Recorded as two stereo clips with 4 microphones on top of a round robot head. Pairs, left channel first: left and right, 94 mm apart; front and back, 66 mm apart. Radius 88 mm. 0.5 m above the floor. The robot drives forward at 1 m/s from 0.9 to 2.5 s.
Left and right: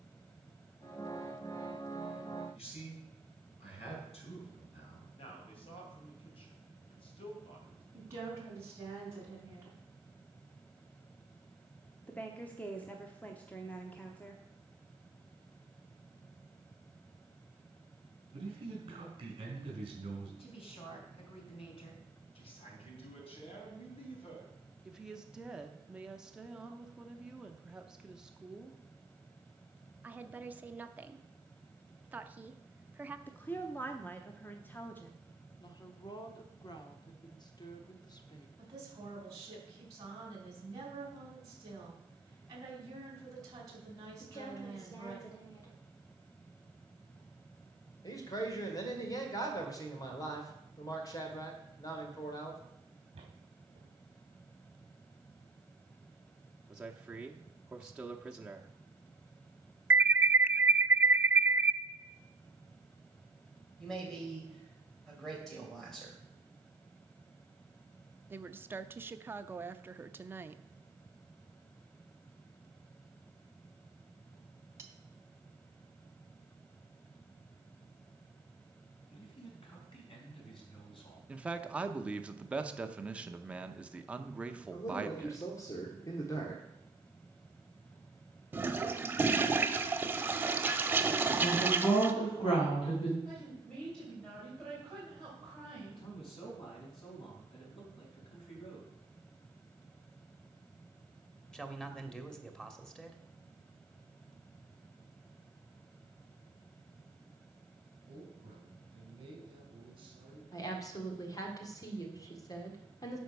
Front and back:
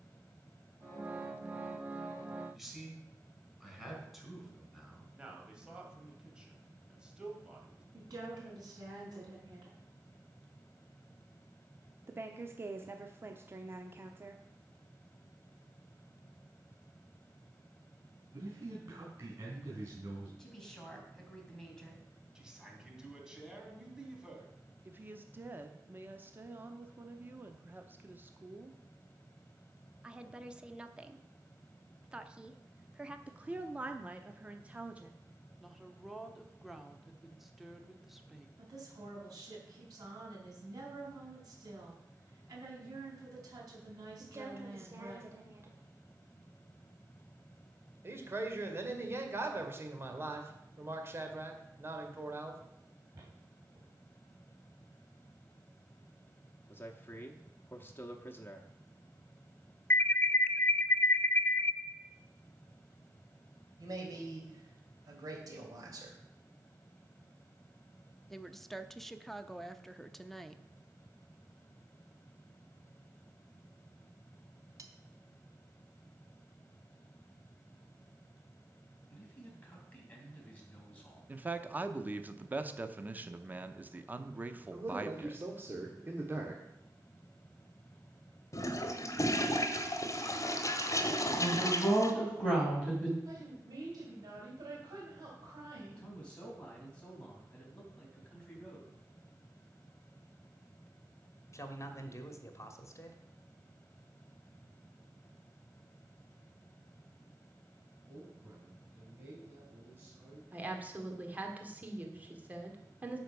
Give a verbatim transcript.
You see, I have two of them now. Now, they saw it from the kitchen and still thought it. You don't understand, said Henrietta. The banker's gaze never flinched during that encounter. But if he had cut the end of his nose... To be sure, agreed the Major. She sank into a chair and we leave her. If he is dead, may I stay on with one of you and perhaps get a school? I had better say nothing, thought he. Perhaps the clear limelight of her intelligence. Not a rod of ground had been stirred with the spade. But this horrible ship keeps on and is never a moment still. And I yearn for the touch of the nice dry land breath. He's crazier than any Yank I've ever seen in my life, remarked Shadrach, nodding toward Alf. Was I free, or still a prisoner? You may be a great deal wiser. They were to start to Chicago after her tonight. In fact, I believe that the best definition of man is the ungrateful biped. Yourself, sir, in the dark. The rod of ground had been... I didn't mean to be naughty, but I couldn't help crying. The tongue was so wide and so long that it looked like a country road. Shall we not then do as the apostles did? I absolutely had to see you, she said, and the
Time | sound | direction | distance
2.5 | a man speaking | 95° left | 4.5 m
5.2 | a man speaking | 105° left | 2.5 m
7.9 | a woman speaking | 155° right | 4.5 m
12.1 | a woman speaking | 155° left | 0.9 m
18.3 | a man speaking | 125° right | 5 m
20.4 | a woman speaking | 85° left | 3.5 m
22.4 | a man speaking | 105° left | 3.5 m
24.9 | a woman speaking | 165° right | 0.8 m
30.0 | a woman speaking | 130° right | 0.9 m
33.3 | a woman speaking | 135° left | 0.8 m
35.6 | a woman speaking | 95° left | 1.5 m
38.6 | a woman speaking | 145° right | 4.5 m
44.2 | a woman speaking | 140° left | 1.9 m
48.0 | a man speaking | 135° left | 2 m
53.1 | footsteps | 120° right | 3 m
56.7 | a man speaking | 20° right | 0.9 m
59.9 | an alarm | 30° right | 0.6 m
63.8 | a man speaking | 175° left | 3.5 m
68.3 | a woman speaking | 75° right | 0.7 m
74.8 | cutlery clinking | 150° right | 1.0 m
79.1 | a man speaking | 70° left | 4 m
81.3 | a man speaking | 155° right | 0.8 m
84.7 | a man speaking | 135° left | 1.4 m
88.5 | a toilet flushing | 25° right | 1.0 m
91.4 | a woman speaking | 75° left | 3.5 m
93.2 | a woman speaking | 175° left | 4 m
95.9 | a man speaking | 75° left | 3.5 m
101.5 | a man speaking | 10° left | 1.5 m
108.1 | a man speaking | 120° right | 4 m
110.5 | a woman speaking | 125° left | 2.0 m